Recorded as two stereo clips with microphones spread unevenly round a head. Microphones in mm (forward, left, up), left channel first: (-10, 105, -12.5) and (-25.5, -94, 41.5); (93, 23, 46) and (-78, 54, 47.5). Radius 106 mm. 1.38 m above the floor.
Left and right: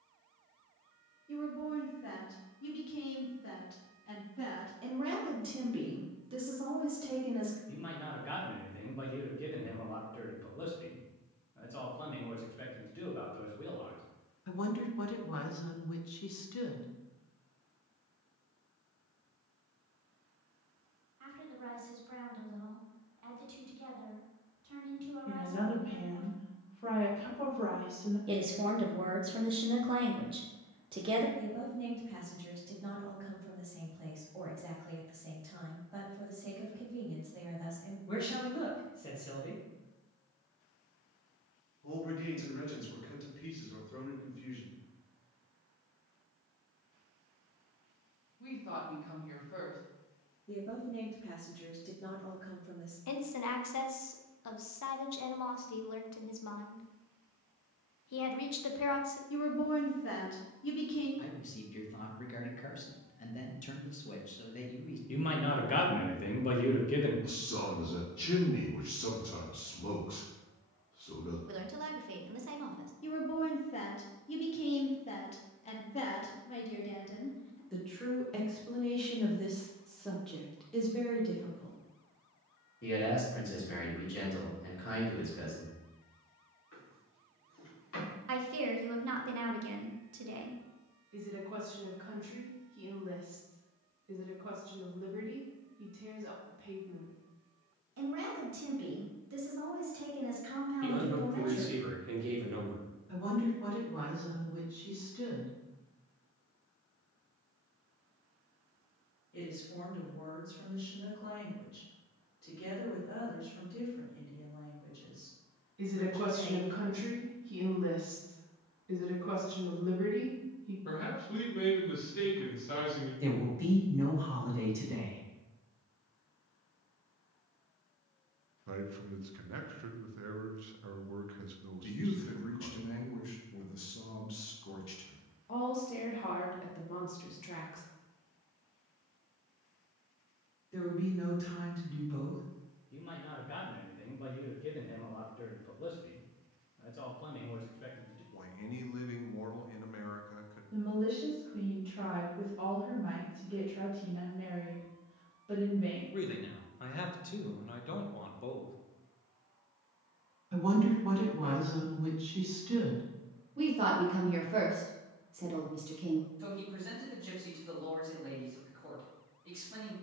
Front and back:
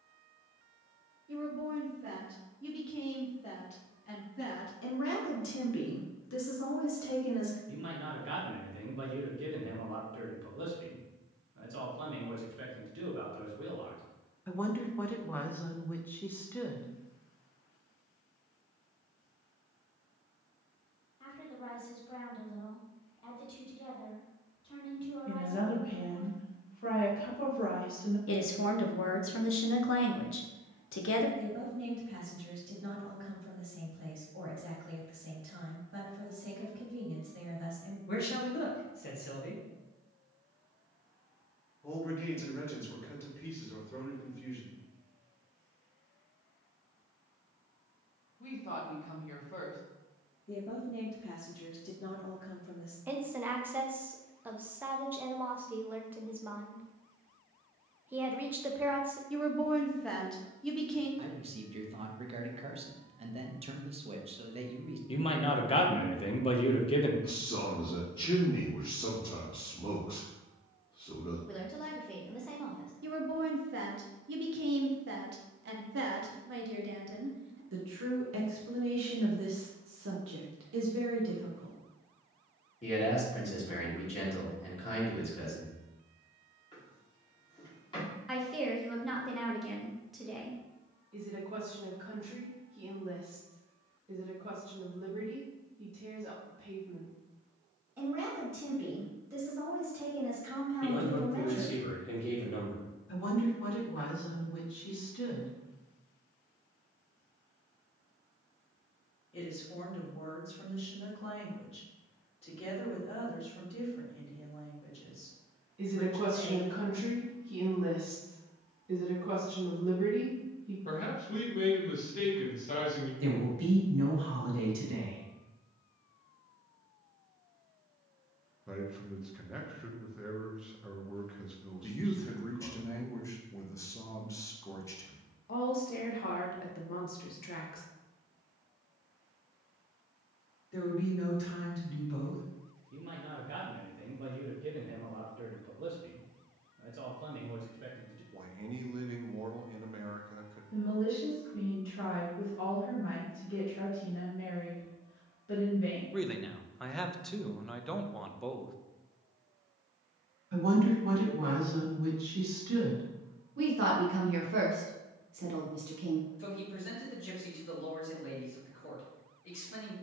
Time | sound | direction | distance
1.3 | a woman speaking | 150° left | 1.2 m
4.8 | a woman speaking | 30° right | 0.9 m
7.7 | a man speaking | 170° left | 1.2 m
14.5 | a woman speaking | 70° left | 0.6 m
21.2 | a woman speaking | 75° right | 1.2 m
25.3 | a woman speaking | 30° left | 1.0 m
28.3 | a woman speaking | 30° right | 0.6 m
31.4 | a woman speaking | 170° right | 1.7 m
38.1 | a man speaking | 20° left | 1.2 m
41.8 | a man speaking | 65° left | 1.3 m
48.4 | a woman speaking | 40° left | 1.2 m
50.5 | a woman speaking | 25° left | 1.4 m
53.1 | a woman speaking | 90° left | 0.5 m
59.3 | a woman speaking | 75° left | 1.0 m
61.2 | a man speaking | 120° left | 0.7 m
65.1 | a man speaking | 45° left | 0.6 m
67.2 | a man speaking | 60° left | 1.9 m
71.5 | a woman speaking | 95° right | 0.6 m
73.0 | a woman speaking | 150° left | 0.8 m
77.7 | a woman speaking | straight behind | 0.7 m
82.8 | a man speaking | 45° left | 1.7 m
86.7 | a drawer | 55° left | 1.4 m
88.3 | a woman speaking | 100° right | 0.7 m
91.1 | a woman speaking | 130° right | 1.8 m
98.0 | a woman speaking | 115° right | 1.6 m
100.8 | a man speaking | 70° right | 1.1 m
103.1 | a woman speaking | 5° left | 1.7 m
109.3 | a woman speaking | 45° left | 1.7 m
115.8 | a woman speaking | 130° right | 1.9 m
120.8 | a man speaking | 35° left | 1.4 m
123.2 | a woman speaking | 170° right | 1.2 m
128.7 | a man speaking | 105° right | 0.5 m
131.8 | a man speaking | 65° left | 0.7 m
135.5 | a woman speaking | 25° left | 0.8 m
140.7 | a woman speaking | 10° left | 1.9 m
142.9 | a man speaking | 135° left | 0.6 m
148.3 | a man speaking | 110° left | 0.5 m
150.7 | a woman speaking | 30° right | 1.3 m
156.1 | a man speaking | 75° left | 0.5 m
160.5 | a woman speaking | 160° right | 1.2 m
163.6 | a woman speaking | 160° right | 0.7 m
166.4 | a man speaking | 10° right | 1.9 m